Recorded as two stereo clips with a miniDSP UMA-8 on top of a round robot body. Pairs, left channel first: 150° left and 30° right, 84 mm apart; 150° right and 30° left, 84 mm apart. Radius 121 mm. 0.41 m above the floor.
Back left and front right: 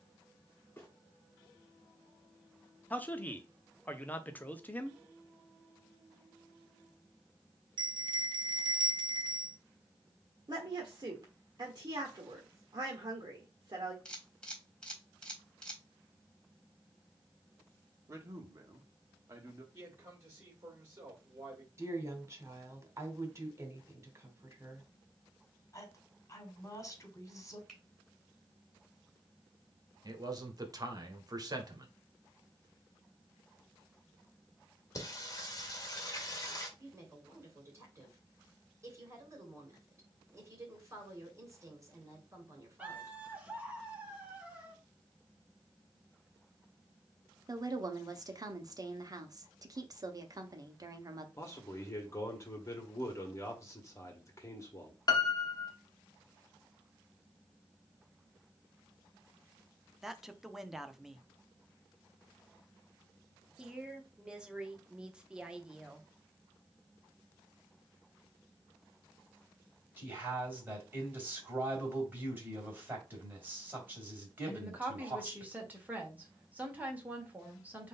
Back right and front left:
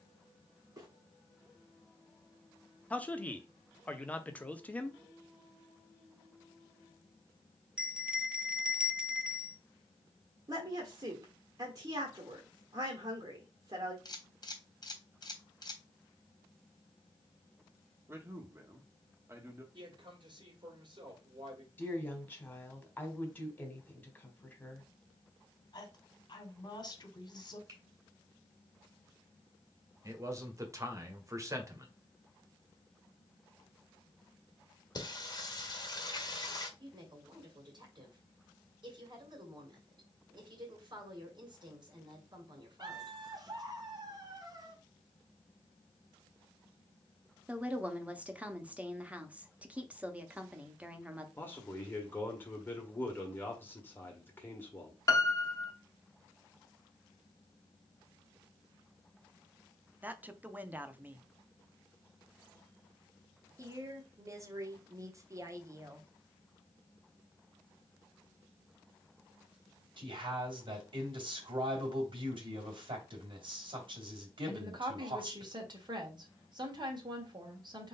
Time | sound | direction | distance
0.8 | footsteps | 85° left | 1.9 m
2.9 | a man speaking | 170° left | 0.9 m
7.8 | a bell | 50° right | 0.6 m
10.5 | a woman speaking | 5° left | 1.4 m
14.1 | a camera shutter | 130° right | 1.8 m
18.1 | a man speaking | 10° right | 1.0 m
19.7 | a man speaking | 25° left | 2 m
21.8 | a woman speaking | 85° right | 1.8 m
25.7 | a woman speaking | 160° right | 2 m
27.7 | a finger snap | 70° left | 2 m
30.0 | a man speaking | 10° right | 1.5 m
35.0 | singing | 170° right | 1.4 m
36.8 | a woman speaking | 20° left | 2.5 m
42.8 | laughter | 40° left | 2.0 m
47.5 | a woman speaking | 40° right | 1.1 m
51.4 | a man speaking | 160° left | 1.4 m
55.1 | a piano | 170° left | 1.0 m
60.0 | a man speaking | 50° left | 0.7 m
63.6 | a woman speaking | 45° left | 1.1 m
70.0 | a man speaking | 35° left | 2 m
74.4 | a woman speaking | 40° left | 1.8 m